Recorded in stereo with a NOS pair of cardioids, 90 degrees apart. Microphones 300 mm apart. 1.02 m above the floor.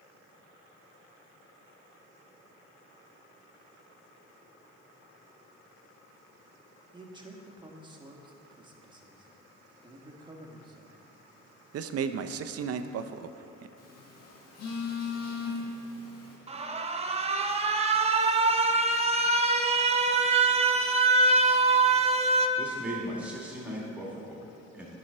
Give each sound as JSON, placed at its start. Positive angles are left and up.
{"t": 6.9, "sound": "a man speaking", "azimuth_deg": -15, "distance_m": 1.4}
{"t": 11.7, "sound": "a man speaking", "azimuth_deg": -60, "distance_m": 0.6}
{"t": 13.8, "sound": "a phone buzzing", "azimuth_deg": 65, "distance_m": 1.8}
{"t": 16.5, "sound": "an alarm", "azimuth_deg": -20, "distance_m": 0.7}
{"t": 22.6, "sound": "a man speaking", "azimuth_deg": -5, "distance_m": 2.5}